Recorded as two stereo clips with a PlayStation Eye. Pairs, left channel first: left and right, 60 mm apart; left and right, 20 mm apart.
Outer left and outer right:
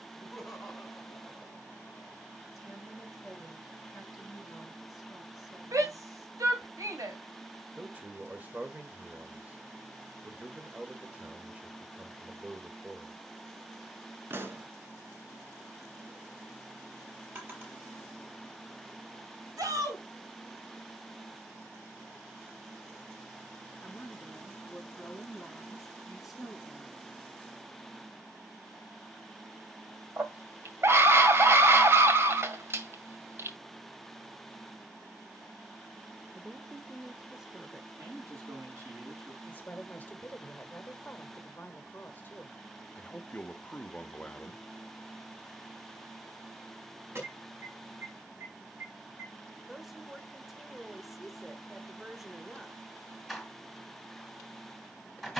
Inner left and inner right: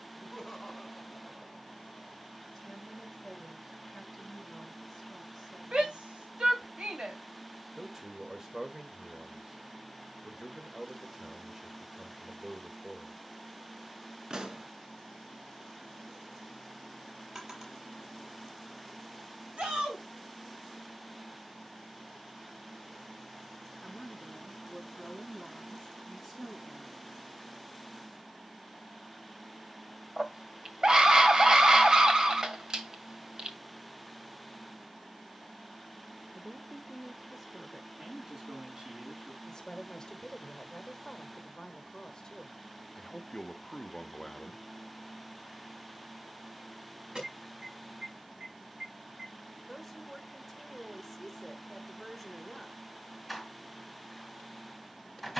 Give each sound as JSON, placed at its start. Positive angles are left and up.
{"t": 0.2, "sound": "laughter", "side_deg": -5, "distance_m": 3.0}
{"t": 2.5, "sound": "a woman speaking", "side_deg": 0, "distance_m": 4.5}
{"t": 5.7, "sound": "a shout", "side_deg": -65, "distance_m": 3.0}
{"t": 7.8, "sound": "a man speaking", "side_deg": -25, "distance_m": 1.4}
{"t": 14.3, "sound": "a pop", "side_deg": -35, "distance_m": 1.3}
{"t": 17.4, "sound": "a drawer", "side_deg": -30, "distance_m": 4.5}
{"t": 19.6, "sound": "a shout", "side_deg": -70, "distance_m": 3.0}
{"t": 23.8, "sound": "a woman speaking", "side_deg": -5, "distance_m": 4.5}
{"t": 30.2, "sound": "a scream", "side_deg": -45, "distance_m": 1.8}
{"t": 36.3, "sound": "a woman speaking", "side_deg": -10, "distance_m": 0.8}
{"t": 38.0, "sound": "a man speaking", "side_deg": -45, "distance_m": 4.5}
{"t": 39.5, "sound": "a woman speaking", "side_deg": 30, "distance_m": 1.2}
{"t": 43.0, "sound": "a man speaking", "side_deg": 20, "distance_m": 0.9}
{"t": 47.1, "sound": "an alarm", "side_deg": -45, "distance_m": 4.5}
{"t": 49.7, "sound": "a woman speaking", "side_deg": -5, "distance_m": 1.3}
{"t": 53.3, "sound": "a door slam", "side_deg": 0, "distance_m": 2.0}